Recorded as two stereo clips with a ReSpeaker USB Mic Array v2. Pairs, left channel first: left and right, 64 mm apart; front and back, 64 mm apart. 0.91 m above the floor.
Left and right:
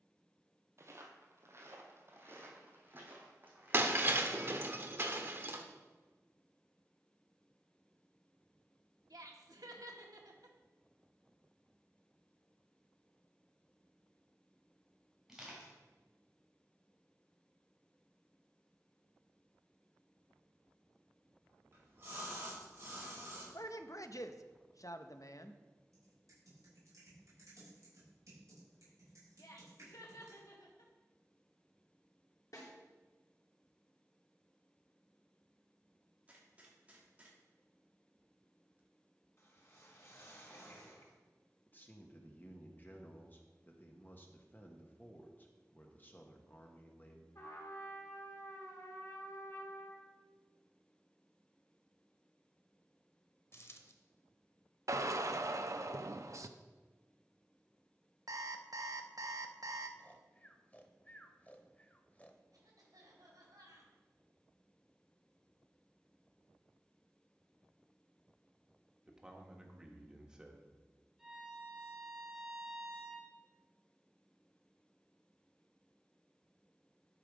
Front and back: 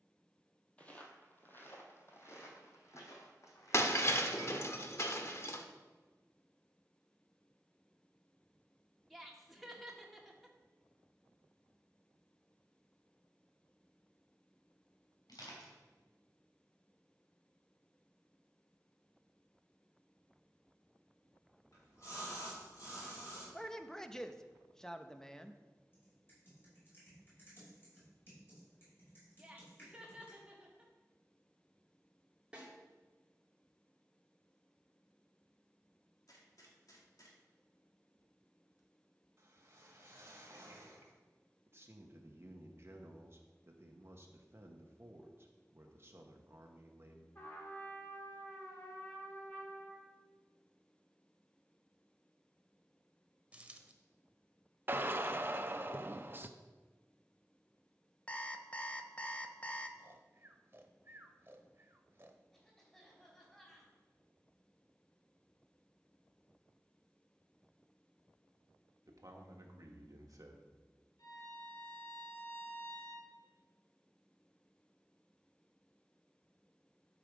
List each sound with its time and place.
0.8 s footsteps: 65° right, 1.4 m; by 4.7 s 30° right, 3 m
3.7 s breaking glass: 40° right, 0.9 m
9.1 s laughter: 90° right, 1.7 m
15.3 s crushing: 10° right, 4 m
21.7 s a splash: 40° right, 5 m
23.5 s a man speaking: 80° left, 0.6 m
25.9 s typing on a keyboard: 55° right, 5 m
29.4 s laughter: 105° left, 1.2 m
32.5 s a snare drum: 110° left, 3 m
36.3 s a gunshot: 25° right, 2 m
39.4 s a whoosh: 130° left, 2 m
41.7 s a man speaking: 140° left, 1.2 m
47.4 s a trumpet: 60° left, 3 m
53.5 s a dropped coin: 115° left, 0.9 m
54.9 s a drill: 125° right, 0.5 m
58.3 s an alarm clock: 70° right, 0.7 m
60.0 s snoring: 145° left, 0.8 m
62.5 s a cough: 80° right, 5 m
69.1 s a man speaking: 165° right, 1.4 m
71.2 s a violin: 5° right, 3 m